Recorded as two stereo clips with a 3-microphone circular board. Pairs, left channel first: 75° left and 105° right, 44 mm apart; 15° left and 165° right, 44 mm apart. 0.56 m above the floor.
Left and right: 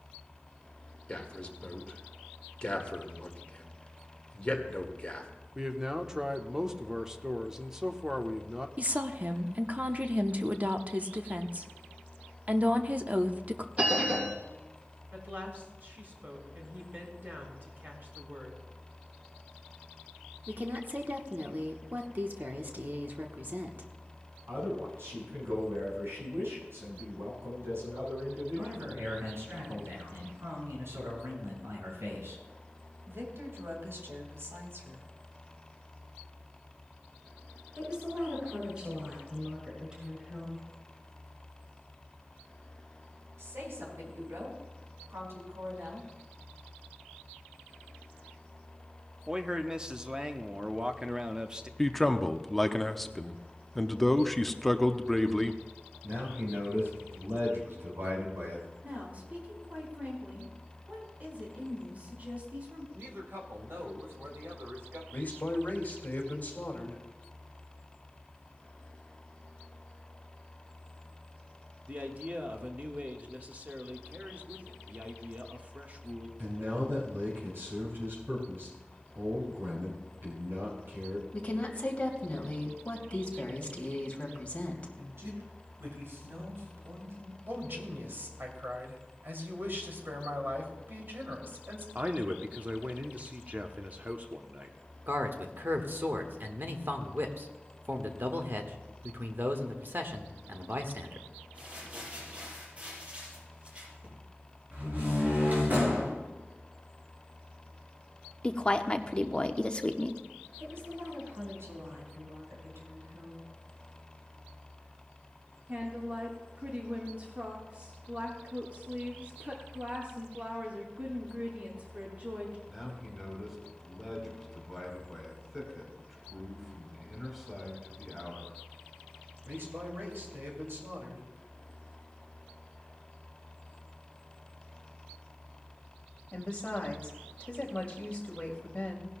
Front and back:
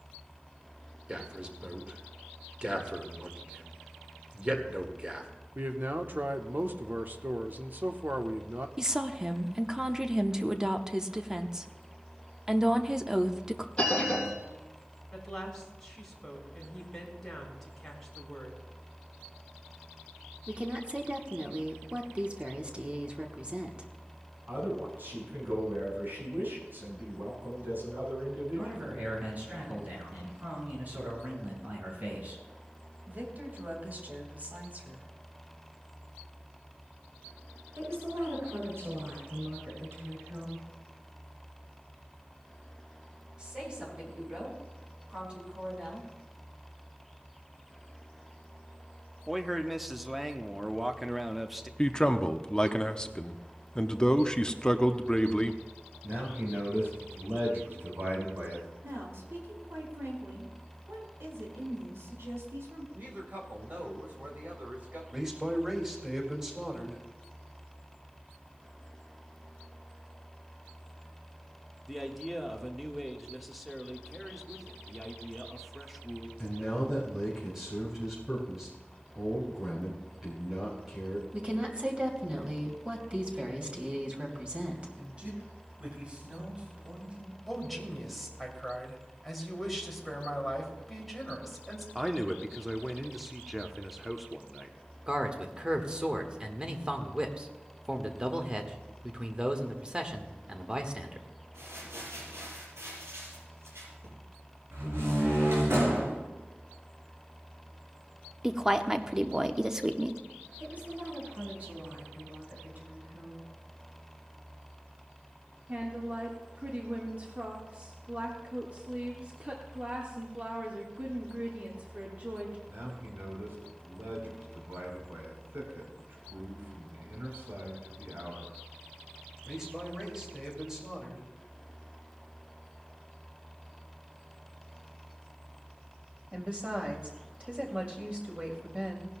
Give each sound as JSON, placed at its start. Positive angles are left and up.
{"t": 1.1, "sound": "a man speaking", "azimuth_deg": 135, "distance_m": 1.5}
{"t": 5.5, "sound": "a man speaking", "azimuth_deg": -175, "distance_m": 0.9}
{"t": 8.8, "sound": "a woman speaking", "azimuth_deg": -95, "distance_m": 0.8}
{"t": 13.8, "sound": "a bell", "azimuth_deg": -45, "distance_m": 3.5}
{"t": 15.1, "sound": "a woman speaking", "azimuth_deg": -65, "distance_m": 4.0}
{"t": 20.5, "sound": "a woman speaking", "azimuth_deg": -110, "distance_m": 1.0}
{"t": 24.5, "sound": "a man speaking", "azimuth_deg": -125, "distance_m": 6.5}
{"t": 28.6, "sound": "a man speaking", "azimuth_deg": -115, "distance_m": 6.0}
{"t": 33.1, "sound": "a woman speaking", "azimuth_deg": -120, "distance_m": 3.0}
{"t": 37.8, "sound": "a woman speaking", "azimuth_deg": -175, "distance_m": 6.0}
{"t": 43.4, "sound": "a woman speaking", "azimuth_deg": -95, "distance_m": 4.5}
{"t": 49.3, "sound": "a man speaking", "azimuth_deg": -80, "distance_m": 0.7}
{"t": 51.8, "sound": "a man speaking", "azimuth_deg": -5, "distance_m": 0.6}
{"t": 56.0, "sound": "a man speaking", "azimuth_deg": -130, "distance_m": 5.0}
{"t": 58.8, "sound": "a woman speaking", "azimuth_deg": -155, "distance_m": 4.5}
{"t": 62.9, "sound": "a woman speaking", "azimuth_deg": -120, "distance_m": 3.0}
{"t": 65.1, "sound": "a man speaking", "azimuth_deg": 125, "distance_m": 3.5}
{"t": 71.9, "sound": "a man speaking", "azimuth_deg": -75, "distance_m": 1.2}
{"t": 76.4, "sound": "a man speaking", "azimuth_deg": -85, "distance_m": 4.0}
{"t": 81.3, "sound": "a woman speaking", "azimuth_deg": 135, "distance_m": 2.5}
{"t": 85.0, "sound": "a man speaking", "azimuth_deg": -100, "distance_m": 3.0}
{"t": 87.5, "sound": "a man speaking", "azimuth_deg": -75, "distance_m": 2.5}
{"t": 92.0, "sound": "a man speaking", "azimuth_deg": -80, "distance_m": 0.8}
{"t": 95.1, "sound": "a man speaking", "azimuth_deg": -100, "distance_m": 1.3}
{"t": 101.5, "sound": "crumpling", "azimuth_deg": -165, "distance_m": 6.0}
{"t": 104.7, "sound": "a door slam", "azimuth_deg": -150, "distance_m": 6.0}
{"t": 108.4, "sound": "a woman speaking", "azimuth_deg": 125, "distance_m": 0.8}
{"t": 110.6, "sound": "a woman speaking", "azimuth_deg": -115, "distance_m": 5.5}
{"t": 115.7, "sound": "a woman speaking", "azimuth_deg": -130, "distance_m": 1.4}
{"t": 122.7, "sound": "a man speaking", "azimuth_deg": 170, "distance_m": 3.5}
{"t": 129.4, "sound": "a man speaking", "azimuth_deg": -85, "distance_m": 2.0}
{"t": 136.3, "sound": "a woman speaking", "azimuth_deg": 140, "distance_m": 3.5}